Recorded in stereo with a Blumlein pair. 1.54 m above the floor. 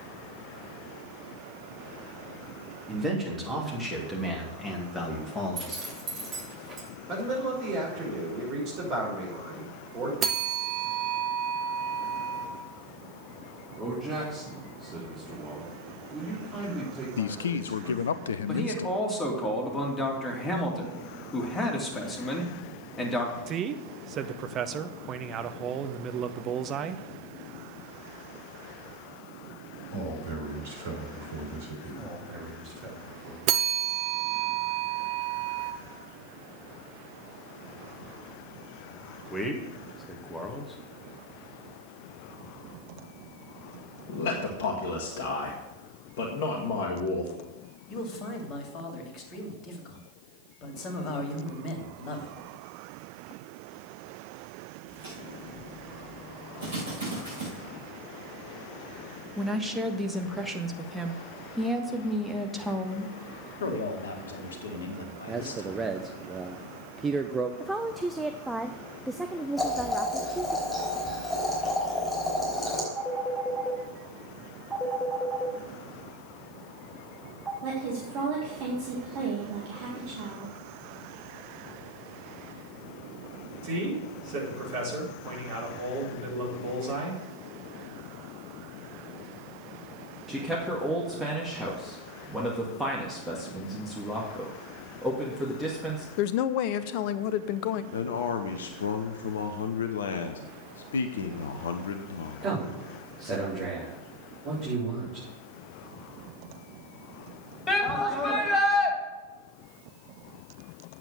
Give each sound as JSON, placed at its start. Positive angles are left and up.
{"t": 2.9, "sound": "a man speaking", "azimuth_deg": -15, "distance_m": 3.5}
{"t": 5.6, "sound": "a zipper", "azimuth_deg": -30, "distance_m": 3.5}
{"t": 7.1, "sound": "a man speaking", "azimuth_deg": -40, "distance_m": 5.5}
{"t": 10.2, "sound": "a bell", "azimuth_deg": -25, "distance_m": 1.7}
{"t": 13.8, "sound": "a man speaking", "azimuth_deg": -20, "distance_m": 3.5}
{"t": 17.2, "sound": "a man speaking", "azimuth_deg": 65, "distance_m": 0.6}
{"t": 18.5, "sound": "a man speaking", "azimuth_deg": 15, "distance_m": 3.0}
{"t": 23.5, "sound": "a man speaking", "azimuth_deg": -30, "distance_m": 0.9}
{"t": 29.9, "sound": "a man speaking", "azimuth_deg": -55, "distance_m": 4.5}
{"t": 32.0, "sound": "a man speaking", "azimuth_deg": -35, "distance_m": 4.5}
{"t": 33.5, "sound": "a bell", "azimuth_deg": -40, "distance_m": 1.3}
{"t": 39.3, "sound": "a man speaking", "azimuth_deg": 5, "distance_m": 2.0}
{"t": 44.1, "sound": "a man speaking", "azimuth_deg": 50, "distance_m": 1.7}
{"t": 47.9, "sound": "a man speaking", "azimuth_deg": 35, "distance_m": 2.5}
{"t": 54.9, "sound": "footsteps", "azimuth_deg": -65, "distance_m": 6.0}
{"t": 59.4, "sound": "a woman speaking", "azimuth_deg": -5, "distance_m": 1.4}
{"t": 63.6, "sound": "a man speaking", "azimuth_deg": 65, "distance_m": 1.8}
{"t": 65.3, "sound": "a man speaking", "azimuth_deg": -15, "distance_m": 0.8}
{"t": 67.6, "sound": "a woman speaking", "azimuth_deg": -5, "distance_m": 0.6}
{"t": 69.6, "sound": "boiling", "azimuth_deg": 5, "distance_m": 4.5}
{"t": 73.0, "sound": "a phone ringing", "azimuth_deg": 0, "distance_m": 4.5}
{"t": 77.6, "sound": "a woman speaking", "azimuth_deg": -45, "distance_m": 2.0}
{"t": 83.6, "sound": "a man speaking", "azimuth_deg": -50, "distance_m": 5.0}
{"t": 90.3, "sound": "a man speaking", "azimuth_deg": -5, "distance_m": 2.0}
{"t": 96.2, "sound": "a woman speaking", "azimuth_deg": 45, "distance_m": 0.7}
{"t": 97.9, "sound": "a man speaking", "azimuth_deg": 65, "distance_m": 0.8}
{"t": 102.4, "sound": "a man speaking", "azimuth_deg": -35, "distance_m": 4.5}
{"t": 107.7, "sound": "a shout", "azimuth_deg": 20, "distance_m": 3.0}